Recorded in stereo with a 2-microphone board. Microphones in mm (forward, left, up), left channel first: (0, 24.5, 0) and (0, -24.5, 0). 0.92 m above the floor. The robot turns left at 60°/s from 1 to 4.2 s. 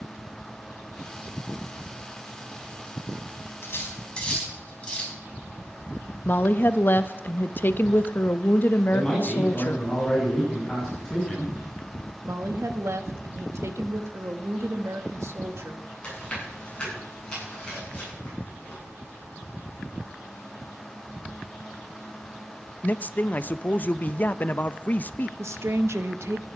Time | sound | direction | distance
3.6 | cutlery clinking | 55° left (ahead or behind) | 3.5 m
6.2 | a woman speaking | 40° left (ahead or behind) | 0.8 m
8.9 | a man speaking | 15° left (ahead or behind) | 8.5 m
12.2 | a woman speaking | 60° right (ahead or behind) | 1.5 m
16.0 | chewing | 20° left (ahead or behind) | 9 m
22.8 | a man speaking | 35° left (ahead or behind) | 0.5 m
25.4 | a woman speaking | 65° right (ahead or behind) | 0.9 m